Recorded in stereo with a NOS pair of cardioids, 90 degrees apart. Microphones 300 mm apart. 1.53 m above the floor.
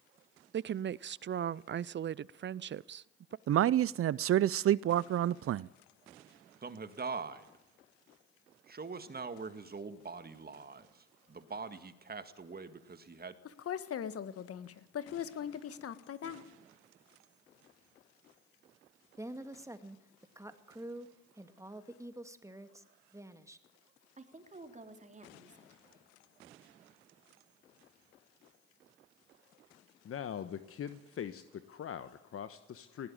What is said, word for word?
They can make strong, isolated friendships. But the mightiest and absurdest sleepwalker on the planet. Some have died. Show us now where his old body lies, the body he cast away because he had... Of course there is a little danger, but who is going to be stopped by that? Then of a sudden, the cock crew and all the evil spirits vanished. I think I will go as I am, he said. Now the kid faced the crowd across the street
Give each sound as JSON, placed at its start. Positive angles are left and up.
{"t": 0.5, "sound": "a woman speaking", "azimuth_deg": -40, "distance_m": 0.5}
{"t": 3.5, "sound": "a man speaking", "azimuth_deg": -50, "distance_m": 0.5}
{"t": 6.6, "sound": "a man speaking", "azimuth_deg": -35, "distance_m": 2.0}
{"t": 13.4, "sound": "a woman speaking", "azimuth_deg": 55, "distance_m": 1.7}
{"t": 19.2, "sound": "a woman speaking", "azimuth_deg": -10, "distance_m": 2.0}
{"t": 24.2, "sound": "a woman speaking", "azimuth_deg": -25, "distance_m": 3.5}
{"t": 30.1, "sound": "a man speaking", "azimuth_deg": 50, "distance_m": 1.2}